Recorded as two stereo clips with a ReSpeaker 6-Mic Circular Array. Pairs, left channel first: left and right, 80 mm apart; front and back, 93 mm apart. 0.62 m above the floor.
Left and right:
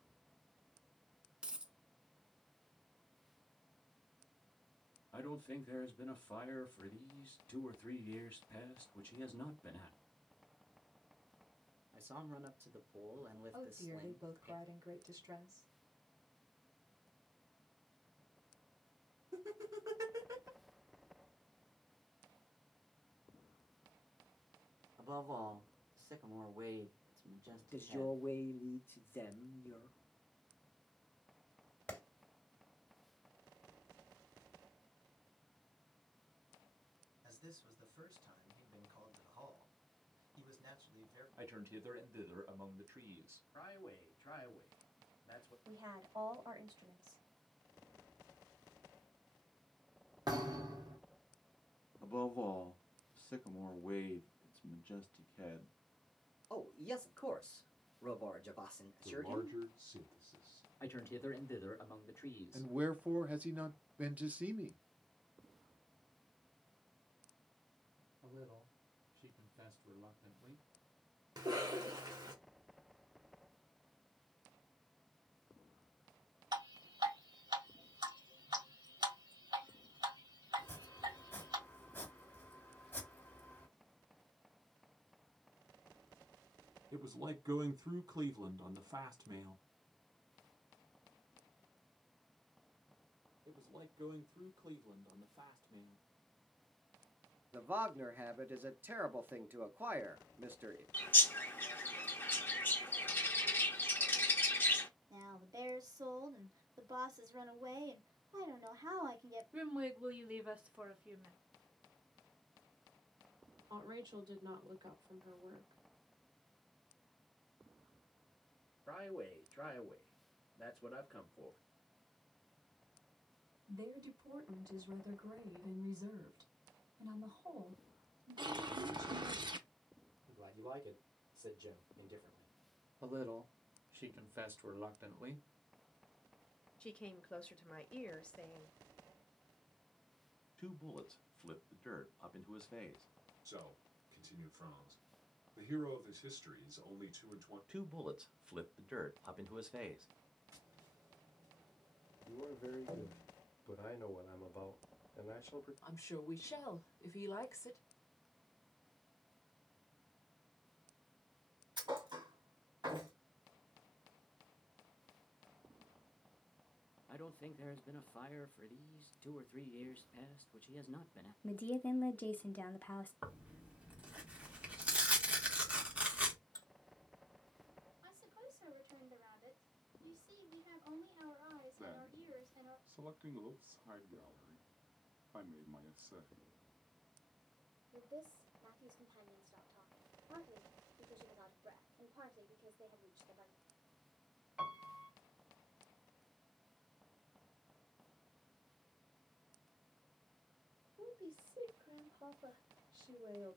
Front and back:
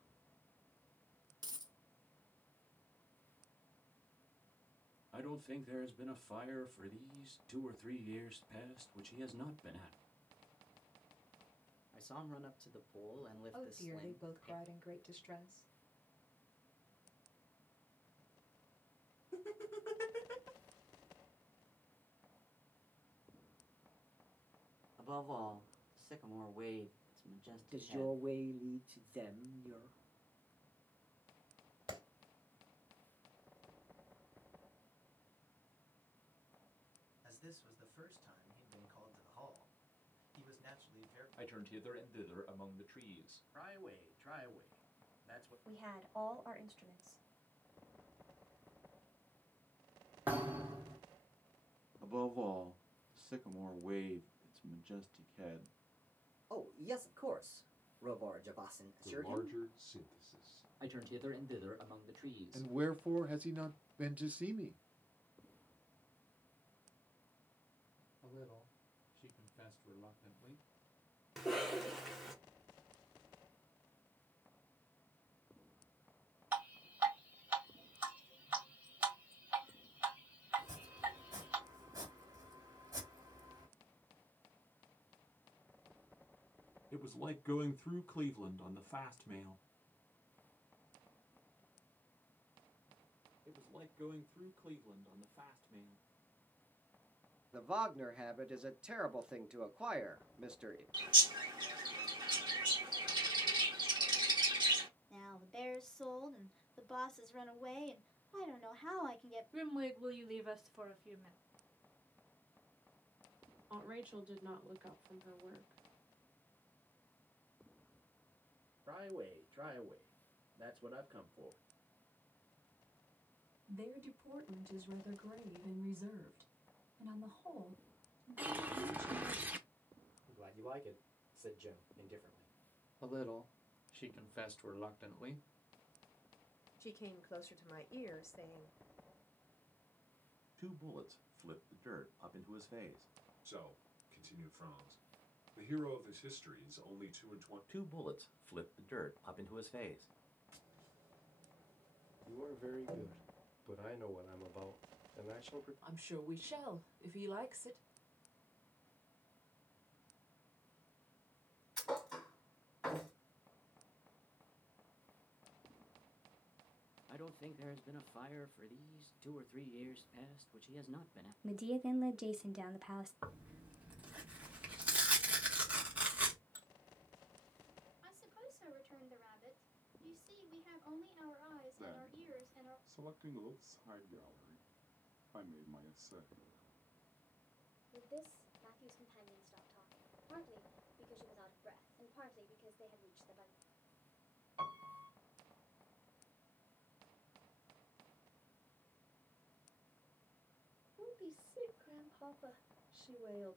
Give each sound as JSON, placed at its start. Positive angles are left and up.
{"t": 1.4, "sound": "a dropped coin", "azimuth_deg": -165, "distance_m": 0.7}
{"t": 5.1, "sound": "a man speaking", "azimuth_deg": 75, "distance_m": 1.0}
{"t": 11.9, "sound": "a man speaking", "azimuth_deg": -70, "distance_m": 0.7}
{"t": 13.5, "sound": "a woman speaking", "azimuth_deg": -70, "distance_m": 1.6}
{"t": 19.3, "sound": "laughter", "azimuth_deg": -60, "distance_m": 1.2}
{"t": 25.0, "sound": "a man speaking", "azimuth_deg": -100, "distance_m": 1.3}
{"t": 27.7, "sound": "a man speaking", "azimuth_deg": 120, "distance_m": 0.7}
{"t": 31.9, "sound": "a clap", "azimuth_deg": 160, "distance_m": 1.3}
{"t": 37.2, "sound": "a man speaking", "azimuth_deg": -110, "distance_m": 2.5}
{"t": 41.4, "sound": "a man speaking", "azimuth_deg": -60, "distance_m": 1.1}
{"t": 43.5, "sound": "a man speaking", "azimuth_deg": 90, "distance_m": 1.0}
{"t": 45.6, "sound": "a woman speaking", "azimuth_deg": -90, "distance_m": 2.5}
{"t": 50.3, "sound": "a thud", "azimuth_deg": -110, "distance_m": 1.5}
{"t": 52.0, "sound": "a man speaking", "azimuth_deg": 120, "distance_m": 0.6}
{"t": 56.5, "sound": "a man speaking", "azimuth_deg": 155, "distance_m": 1.2}
{"t": 59.0, "sound": "a man speaking", "azimuth_deg": -65, "distance_m": 1.2}
{"t": 60.8, "sound": "a man speaking", "azimuth_deg": 140, "distance_m": 1.3}
{"t": 62.5, "sound": "a man speaking", "azimuth_deg": -130, "distance_m": 0.5}
{"t": 68.2, "sound": "a man speaking", "azimuth_deg": -60, "distance_m": 1.0}
{"t": 71.4, "sound": "a cough", "azimuth_deg": -90, "distance_m": 1.3}
{"t": 76.5, "sound": "dripping", "azimuth_deg": -105, "distance_m": 2.5}
{"t": 80.6, "sound": "chopping", "azimuth_deg": 145, "distance_m": 1.6}
{"t": 86.9, "sound": "a man speaking", "azimuth_deg": -70, "distance_m": 1.4}
{"t": 93.5, "sound": "a man speaking", "azimuth_deg": -110, "distance_m": 1.9}
{"t": 97.5, "sound": "a man speaking", "azimuth_deg": -110, "distance_m": 0.6}
{"t": 100.9, "sound": "a bird", "azimuth_deg": 150, "distance_m": 0.9}
{"t": 105.1, "sound": "a woman speaking", "azimuth_deg": -80, "distance_m": 1.0}
{"t": 109.5, "sound": "a woman speaking", "azimuth_deg": -100, "distance_m": 1.0}
{"t": 113.7, "sound": "a woman speaking", "azimuth_deg": -105, "distance_m": 1.7}
{"t": 118.9, "sound": "a man speaking", "azimuth_deg": 170, "distance_m": 0.9}
{"t": 123.7, "sound": "a woman speaking", "azimuth_deg": -120, "distance_m": 2.0}
{"t": 128.4, "sound": "a whoosh", "azimuth_deg": -110, "distance_m": 0.6}
{"t": 130.3, "sound": "a man speaking", "azimuth_deg": -100, "distance_m": 2.5}
{"t": 133.0, "sound": "a man speaking", "azimuth_deg": -65, "distance_m": 0.8}
{"t": 136.8, "sound": "a woman speaking", "azimuth_deg": 25, "distance_m": 0.6}
{"t": 140.6, "sound": "a man speaking", "azimuth_deg": 160, "distance_m": 0.6}
{"t": 143.4, "sound": "a man speaking", "azimuth_deg": -125, "distance_m": 1.8}
{"t": 147.7, "sound": "a man speaking", "azimuth_deg": -30, "distance_m": 0.6}
{"t": 150.5, "sound": "tapping", "azimuth_deg": -120, "distance_m": 1.8}
{"t": 152.3, "sound": "a man speaking", "azimuth_deg": 90, "distance_m": 0.9}
{"t": 155.8, "sound": "a woman speaking", "azimuth_deg": 125, "distance_m": 1.0}
{"t": 161.8, "sound": "a thud", "azimuth_deg": -85, "distance_m": 2.0}
{"t": 167.1, "sound": "a man speaking", "azimuth_deg": 50, "distance_m": 0.5}
{"t": 171.4, "sound": "a woman speaking", "azimuth_deg": 105, "distance_m": 0.6}
{"t": 173.2, "sound": "tearing paper", "azimuth_deg": -130, "distance_m": 1.0}
{"t": 176.6, "sound": "dishes clattering", "azimuth_deg": 125, "distance_m": 0.7}
{"t": 178.0, "sound": "a woman speaking", "azimuth_deg": -90, "distance_m": 2.0}
{"t": 181.8, "sound": "a man speaking", "azimuth_deg": -145, "distance_m": 0.8}
{"t": 187.9, "sound": "a woman speaking", "azimuth_deg": -75, "distance_m": 2.5}
{"t": 194.6, "sound": "a piano", "azimuth_deg": -165, "distance_m": 1.1}
{"t": 201.0, "sound": "a woman speaking", "azimuth_deg": -105, "distance_m": 2.0}